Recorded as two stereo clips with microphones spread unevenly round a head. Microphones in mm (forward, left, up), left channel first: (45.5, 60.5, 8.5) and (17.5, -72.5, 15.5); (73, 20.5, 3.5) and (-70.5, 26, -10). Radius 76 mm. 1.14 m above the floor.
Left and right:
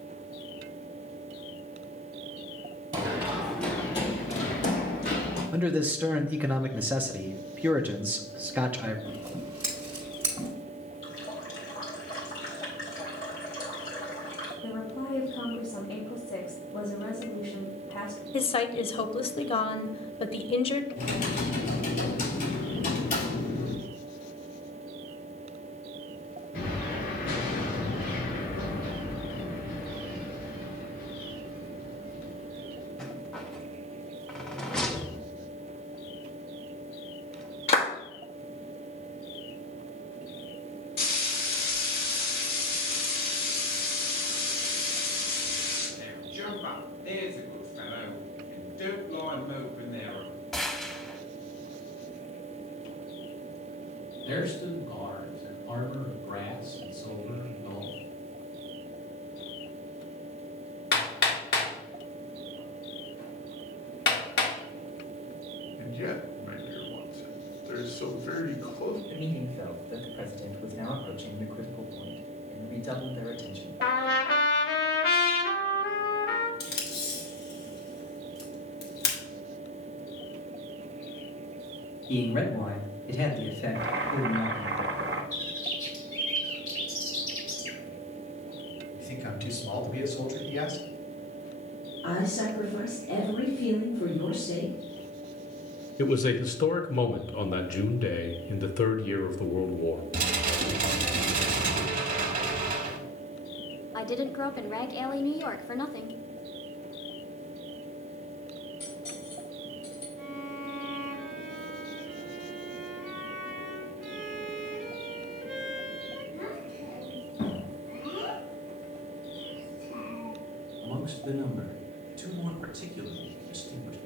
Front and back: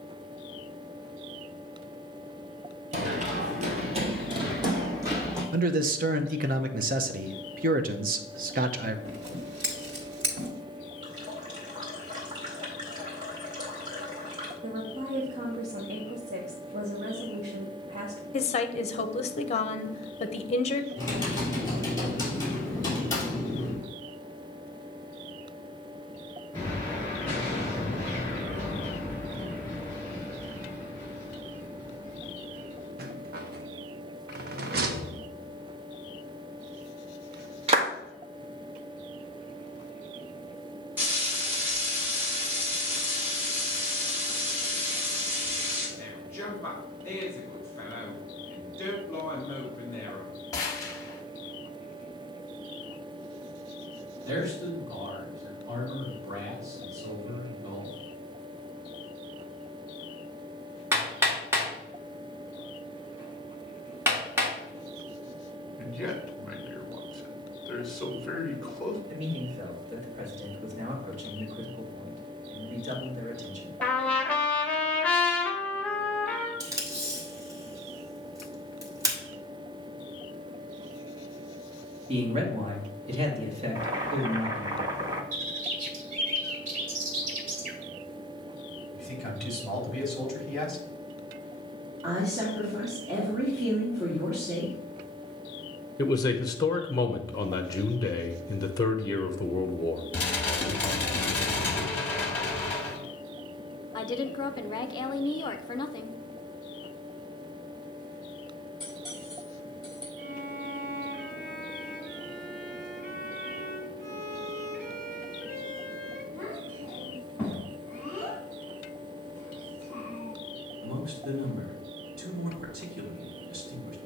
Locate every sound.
2.9 s running footsteps: 150° right, 1.7 m; by 5.4 s 105° left, 3.5 m
5.5 s a man speaking: straight behind, 0.6 m
9.1 s scissors: 170° right, 2 m
11.0 s a running tap: 115° left, 2 m
14.6 s a woman speaking: 140° left, 1.1 m
18.3 s a woman speaking: 40° left, 0.7 m
21.0 s typing on a keyboard: 70° left, 3 m
26.5 s an explosion: 70° left, 3.5 m
33.0 s a rattle: 160° left, 0.7 m
37.7 s a clap: 130° left, 1.3 m
41.0 s frying: 100° left, 3 m
46.0 s a man speaking: 70° left, 2.5 m
50.5 s a gunshot: 15° right, 0.8 m
54.2 s a man speaking: 110° left, 2.5 m
60.9 s hammering: 105° left, 1.9 m
65.8 s a man speaking: 85° left, 1.6 m
69.1 s a man speaking: 135° left, 1.9 m
73.8 s a trumpet: 75° left, 1.2 m
76.6 s tape being pulled: 110° left, 1.9 m
82.1 s a man speaking: 130° left, 1.8 m
83.8 s boiling: 115° right, 1.0 m
85.3 s a bird: 145° left, 2 m
88.9 s a man speaking: 85° left, 3 m
92.0 s a woman speaking: 110° left, 1.9 m
96.0 s a man speaking: 65° left, 0.7 m
100.1 s dishes clattering: 80° right, 1.0 m
103.9 s a woman speaking: 45° left, 0.5 m
108.8 s cutlery clinking: 90° left, 3.5 m
110.2 s a violin: 170° left, 2 m
116.3 s a child speaking: 75° left, 2.0 m
120.8 s a man speaking: 165° right, 1.4 m